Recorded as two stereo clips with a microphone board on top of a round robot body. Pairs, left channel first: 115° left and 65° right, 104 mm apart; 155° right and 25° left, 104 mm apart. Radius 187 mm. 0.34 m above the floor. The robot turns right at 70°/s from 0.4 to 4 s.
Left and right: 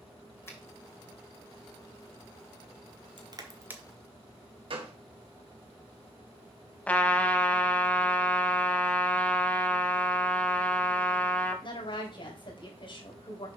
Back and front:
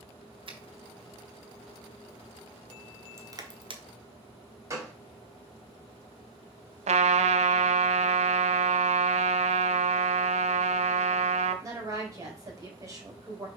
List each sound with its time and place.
0.5 s a finger snap: 45° left, 2.5 m; by 0.6 s 55° left, 2.5 m
3.2 s crushing: 35° right, 1.6 m; by 3.8 s 10° left, 1.6 m
4.7 s a gunshot: 40° right, 2.5 m
6.9 s a trumpet: 35° left, 0.5 m
11.6 s a woman speaking: 80° left, 3.5 m